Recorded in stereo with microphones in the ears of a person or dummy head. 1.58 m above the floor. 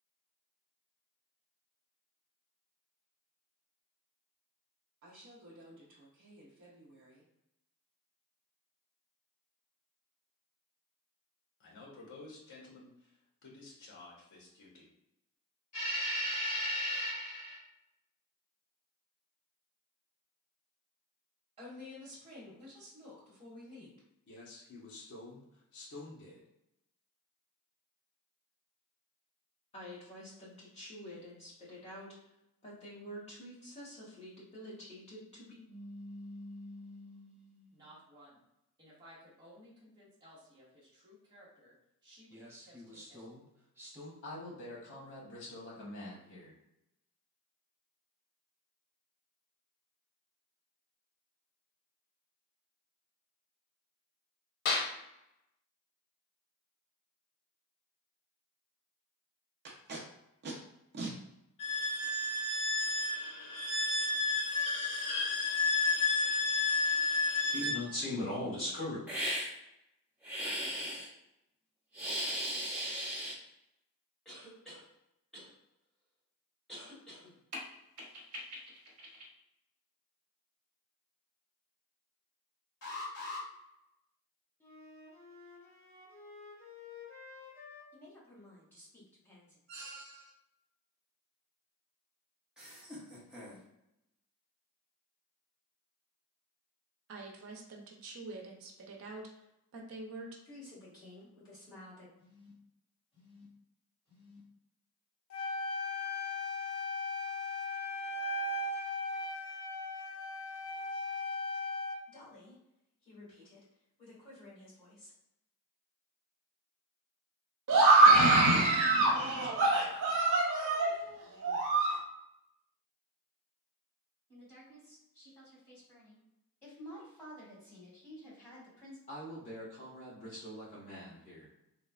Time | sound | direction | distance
5.0 | a woman speaking | 55° right (ahead or behind) | 0.6 m
11.6 | a man speaking | 65° left (ahead or behind) | 1.0 m
15.7 | an alarm | 50° left (ahead or behind) | 1.5 m
21.6 | a woman speaking | 30° right (ahead or behind) | 1.1 m
24.3 | a man speaking | 65° left (ahead or behind) | 0.8 m
29.7 | a woman speaking | 35° left (ahead or behind) | 1.1 m
35.6 | a pop | 5° right (ahead or behind) | 0.6 m
37.7 | a woman speaking | 15° right (ahead or behind) | 0.9 m
42.3 | a man speaking | 15° right (ahead or behind) | 0.8 m
44.2 | a man speaking | 65° left (ahead or behind) | 0.8 m
54.6 | a clap | 50° left (ahead or behind) | 0.6 m
59.6 | tape being pulled | 45° right (ahead or behind) | 0.5 m
61.6 | a violin | 35° left (ahead or behind) | 0.7 m
67.5 | a man speaking | 45° left (ahead or behind) | 1.9 m
69.1 | a hiss | 10° right (ahead or behind) | 0.6 m
74.2 | a cough | 10° left (ahead or behind) | 1.2 m
77.5 | a crack | 75° right (ahead or behind) | 0.7 m
82.8 | an alarm | 60° left (ahead or behind) | 1.6 m
84.6 | a flute | 20° left (ahead or behind) | 0.7 m
87.9 | a woman speaking | 15° left (ahead or behind) | 0.9 m
89.7 | a squeak | 60° right (ahead or behind) | 1.0 m
92.6 | laughter | centre (ahead or behind) | 0.9 m
97.1 | a woman speaking | 65° right (ahead or behind) | 0.7 m
100.5 | a woman speaking | 25° left (ahead or behind) | 1.5 m
102.2 | a phone buzzing | 30° left (ahead or behind) | 1.1 m
105.3 | a flute | 70° left (ahead or behind) | 0.5 m
112.1 | a woman speaking | 35° left (ahead or behind) | 2.0 m
117.7 | a scream | 75° right (ahead or behind) | 0.9 m
124.3 | a woman speaking | 25° left (ahead or behind) | 1.8 m
126.6 | a woman speaking | 15° left (ahead or behind) | 1.6 m
129.1 | a man speaking | 40° left (ahead or behind) | 1.3 m